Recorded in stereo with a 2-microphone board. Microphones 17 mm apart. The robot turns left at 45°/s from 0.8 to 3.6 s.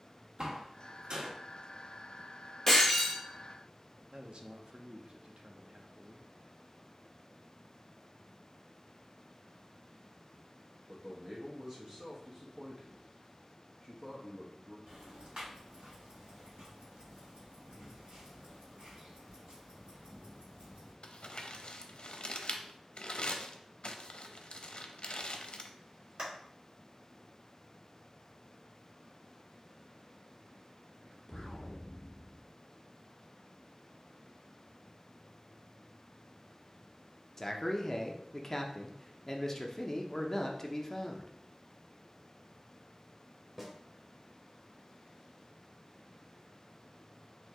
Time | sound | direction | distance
0.4 | a door slam | 50° right (ahead or behind) | 1.3 m
2.7 | breaking glass | 15° left (ahead or behind) | 2 m
4.1 | a man speaking | 55° right (ahead or behind) | 0.6 m
10.9 | a man speaking | 25° right (ahead or behind) | 0.9 m
14.9 | ticking | 70° right (ahead or behind) | 2.5 m
21.0 | crumpling | 60° left (ahead or behind) | 0.5 m
26.2 | a clap | 70° right (ahead or behind) | 2.5 m
31.3 | an explosion | 10° left (ahead or behind) | 1.5 m
37.4 | a man speaking | 25° left (ahead or behind) | 0.6 m
43.6 | a snare drum | 10° right (ahead or behind) | 0.9 m